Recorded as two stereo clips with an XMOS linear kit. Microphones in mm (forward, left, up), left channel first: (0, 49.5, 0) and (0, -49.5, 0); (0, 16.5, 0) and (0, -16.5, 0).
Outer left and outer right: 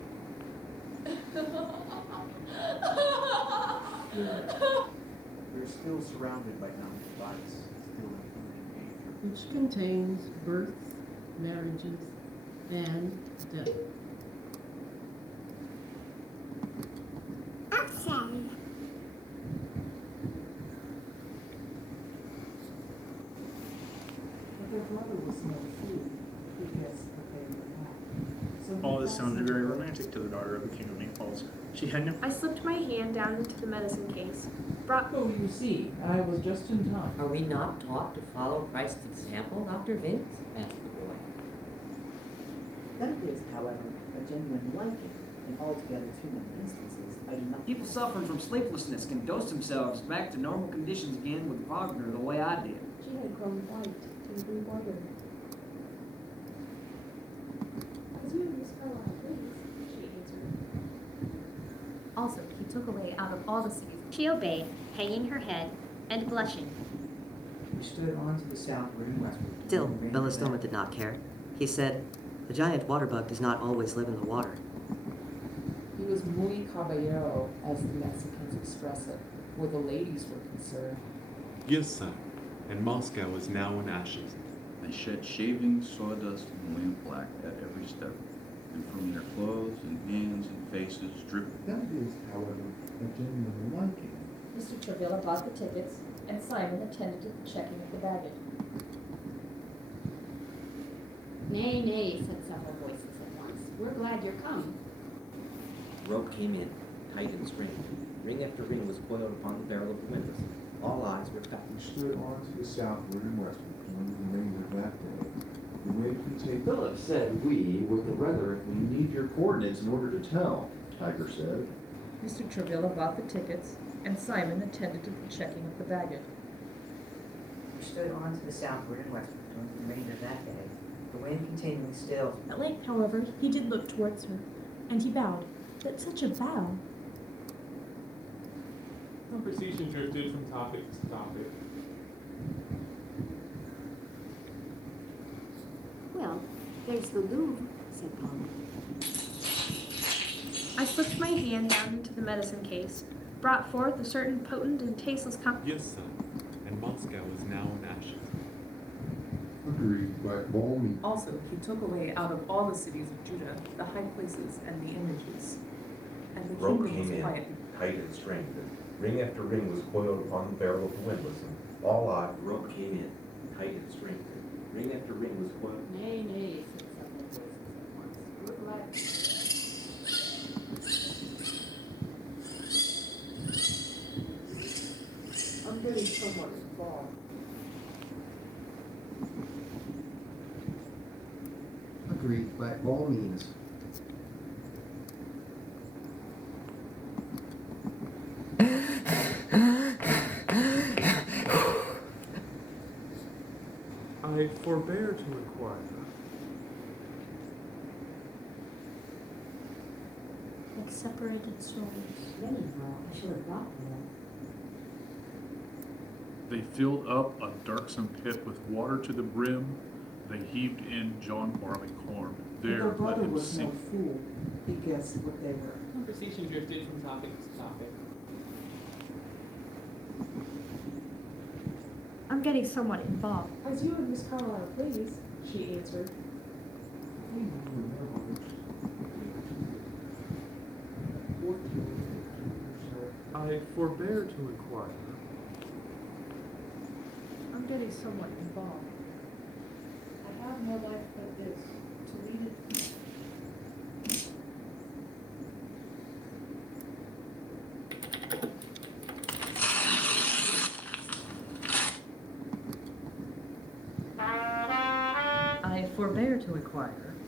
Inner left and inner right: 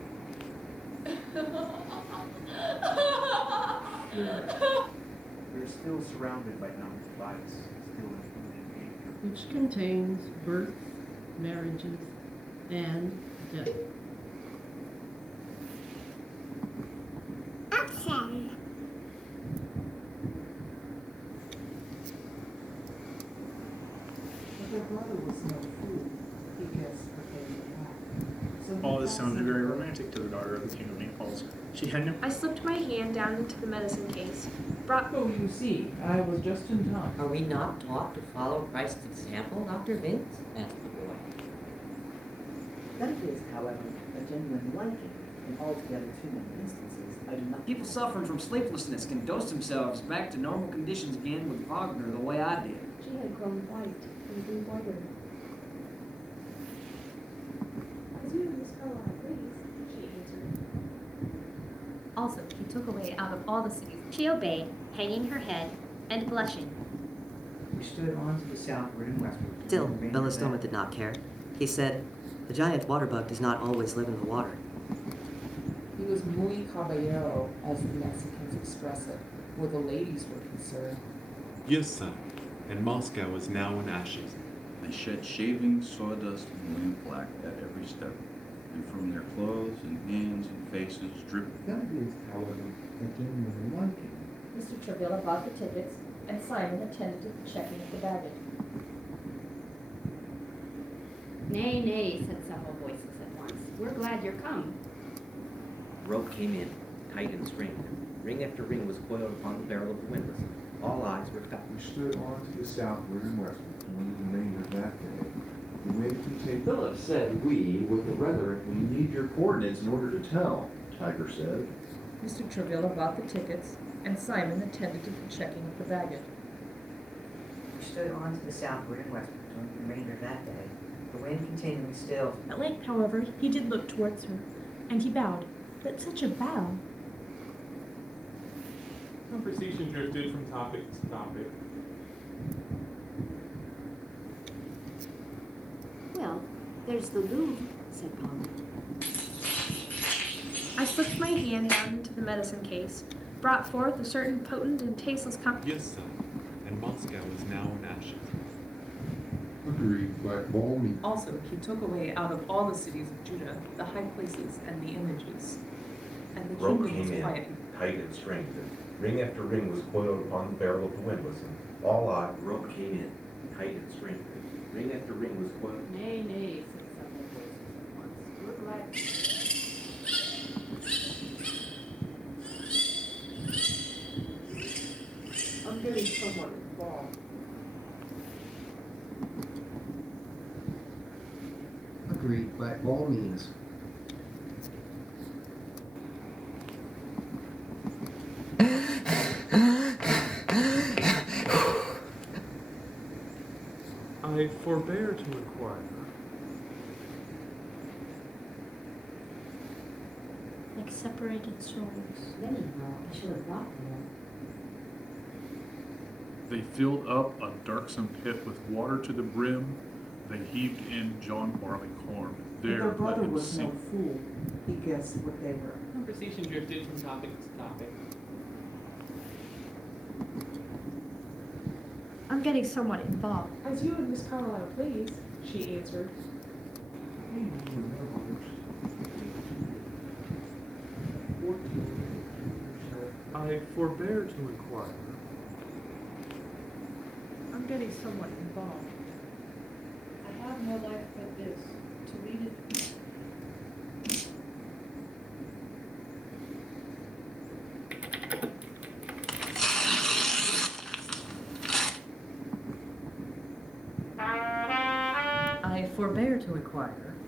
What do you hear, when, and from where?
1.1 s laughter: 20° right (ahead or behind), 2 m
3.8 s a man speaking: 55° left (ahead or behind), 2.5 m
5.5 s a man speaking: 70° left (ahead or behind), 7.5 m
9.2 s a woman speaking: 40° right (ahead or behind), 1.6 m
13.7 s a cowbell: 50° left (ahead or behind), 0.9 m
17.7 s a child speaking: 25° left (ahead or behind), 0.7 m
24.6 s a woman speaking: 65° left (ahead or behind), 3 m
28.8 s a man speaking: 10° left (ahead or behind), 1.3 m
32.2 s a woman speaking: 20° right (ahead or behind), 1.1 m
35.1 s a woman speaking: 60° left (ahead or behind), 2.5 m
37.2 s a man speaking: 25° left (ahead or behind), 2.5 m
43.0 s a man speaking: 60° left (ahead or behind), 7 m
47.7 s a man speaking: 15° left (ahead or behind), 1.5 m
53.0 s a woman speaking: 40° left (ahead or behind), 4.5 m
58.1 s a woman speaking: 60° left (ahead or behind), 5 m
62.2 s a woman speaking: 30° left (ahead or behind), 1.7 m
64.1 s a woman speaking: centre (ahead or behind), 1.1 m
67.7 s a man speaking: 55° left (ahead or behind), 3 m
69.7 s a man speaking: 5° right (ahead or behind), 1.1 m
76.0 s a woman speaking: 15° left (ahead or behind), 4.5 m
81.7 s a man speaking: 10° left (ahead or behind), 1.4 m
84.8 s a man speaking: 10° left (ahead or behind), 1.6 m
91.7 s a man speaking: centre (ahead or behind), 3 m
94.5 s a woman speaking: 70° left (ahead or behind), 5 m
101.5 s a woman speaking: 55° left (ahead or behind), 2.5 m
106.0 s a man speaking: 50° left (ahead or behind), 1.9 m
111.7 s a man speaking: 50° left (ahead or behind), 5 m
116.7 s a woman speaking: 30° left (ahead or behind), 3.5 m
118.6 s a man speaking: 70° left (ahead or behind), 3 m
122.2 s a woman speaking: centre (ahead or behind), 2.5 m
127.7 s a man speaking: 50° left (ahead or behind), 8 m
132.5 s a woman speaking: 40° left (ahead or behind), 1.6 m
139.3 s a man speaking: 55° left (ahead or behind), 4.5 m
146.1 s a woman speaking: 15° right (ahead or behind), 1.1 m
149.0 s keys jangling: 75° left (ahead or behind), 5 m
150.8 s a woman speaking: 10° left (ahead or behind), 1.2 m
155.6 s a man speaking: 20° right (ahead or behind), 1.6 m
159.7 s a man speaking: 30° left (ahead or behind), 2.5 m
161.0 s a woman speaking: 25° left (ahead or behind), 2.0 m
166.5 s a man speaking: 35° left (ahead or behind), 7 m
172.4 s a man speaking: 70° left (ahead or behind), 6 m
175.9 s a woman speaking: 50° left (ahead or behind), 5 m
178.9 s a bird: 40° left (ahead or behind), 0.7 m
185.6 s a woman speaking: 40° left (ahead or behind), 5 m
192.1 s a man speaking: 15° left (ahead or behind), 4.5 m
198.6 s breathing: 20° left (ahead or behind), 0.6 m
204.2 s a man speaking: 30° right (ahead or behind), 1.2 m
210.8 s a woman speaking: 35° left (ahead or behind), 2 m
212.4 s a woman speaking: 30° left (ahead or behind), 3 m
216.5 s a man speaking: 5° right (ahead or behind), 1.2 m
222.7 s a woman speaking: 60° left (ahead or behind), 4.5 m
225.9 s a man speaking: 40° left (ahead or behind), 3 m
232.3 s a woman speaking: 15° left (ahead or behind), 1.2 m
233.6 s a woman speaking: 35° left (ahead or behind), 3.5 m
237.2 s a man speaking: 35° left (ahead or behind), 5 m
243.3 s a man speaking: 15° right (ahead or behind), 1.2 m
247.5 s a woman speaking: 50° left (ahead or behind), 1.5 m
250.2 s a woman speaking: 40° left (ahead or behind), 4 m
252.7 s dripping: 20° left (ahead or behind), 1.2 m
257.9 s typing on a keyboard: 50° right (ahead or behind), 0.7 m
259.3 s tearing paper: 20° left (ahead or behind), 0.7 m
264.2 s a trumpet: 60° left (ahead or behind), 6.5 m
265.6 s a man speaking: 10° left (ahead or behind), 1.4 m